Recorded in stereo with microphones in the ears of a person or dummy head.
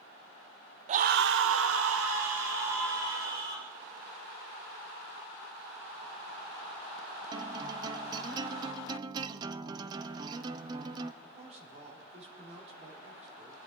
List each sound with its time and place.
0.9 s a scream: 35° right (ahead or behind), 0.6 m; by 3.7 s 75° right (ahead or behind), 3 m
7.3 s a guitar: 25° right (ahead or behind), 0.5 m
11.2 s a man speaking: 35° right (ahead or behind), 3.5 m